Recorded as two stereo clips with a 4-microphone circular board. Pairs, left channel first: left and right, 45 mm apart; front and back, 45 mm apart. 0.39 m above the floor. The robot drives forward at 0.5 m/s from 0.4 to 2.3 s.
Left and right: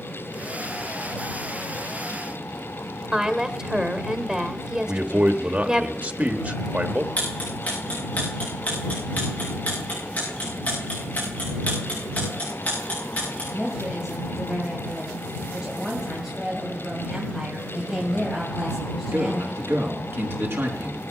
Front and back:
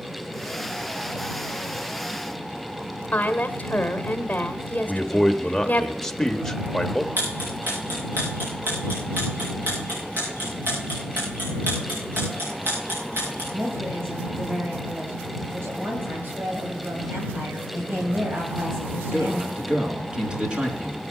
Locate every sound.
3.1 s a woman speaking: 25° right, 1.1 m
4.9 s a man speaking: 75° right, 1.2 m
7.2 s ticking: 150° left, 6.5 m
13.5 s a woman speaking: 165° right, 2.5 m
19.1 s a man speaking: 115° right, 4.5 m